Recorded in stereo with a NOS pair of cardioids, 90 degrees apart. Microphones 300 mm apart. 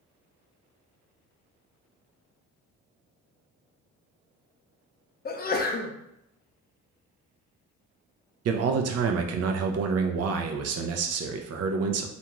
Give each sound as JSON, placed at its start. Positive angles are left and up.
{"t": 5.2, "sound": "a sneeze", "azimuth_deg": 30, "distance_m": 0.5}
{"t": 8.4, "sound": "a man speaking", "azimuth_deg": -55, "distance_m": 0.5}